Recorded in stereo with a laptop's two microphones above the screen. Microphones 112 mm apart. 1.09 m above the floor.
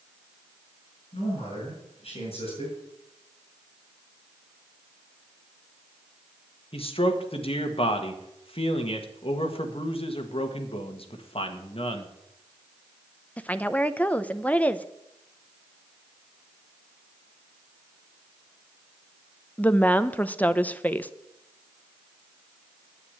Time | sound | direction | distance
1.1 | a man speaking | 60° left (ahead or behind) | 6.5 m
6.7 | a man speaking | 55° left (ahead or behind) | 1.6 m
13.4 | a woman speaking | 10° left (ahead or behind) | 0.5 m
19.6 | a woman speaking | 15° left (ahead or behind) | 0.5 m